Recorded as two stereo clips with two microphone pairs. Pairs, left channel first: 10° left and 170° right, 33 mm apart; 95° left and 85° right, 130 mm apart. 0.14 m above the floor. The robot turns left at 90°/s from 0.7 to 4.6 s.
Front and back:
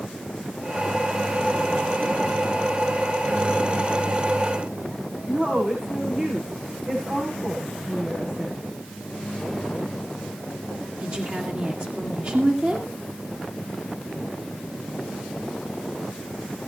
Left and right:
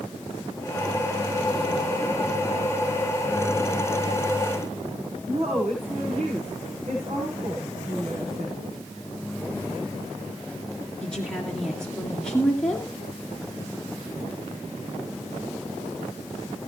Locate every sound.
5.3 s a woman speaking: 120° right, 8 m
11.0 s a woman speaking: 175° left, 2.5 m